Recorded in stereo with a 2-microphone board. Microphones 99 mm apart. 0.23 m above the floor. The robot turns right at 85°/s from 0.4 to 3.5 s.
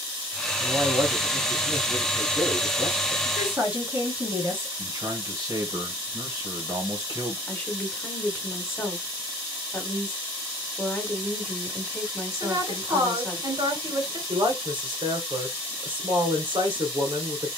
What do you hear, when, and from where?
0.6 s a man speaking: 115° right, 1.5 m; by 3.1 s 100° left, 1.5 m
3.2 s a woman speaking: 5° right (ahead or behind), 1.8 m; by 4.7 s 25° right (ahead or behind), 1.8 m
4.8 s a man speaking: 40° right (ahead or behind), 1.8 m
7.5 s a woman speaking: 25° left (ahead or behind), 1.0 m
12.4 s a woman speaking: 50° right (ahead or behind), 2.5 m
14.3 s a woman speaking: 55° right (ahead or behind), 2 m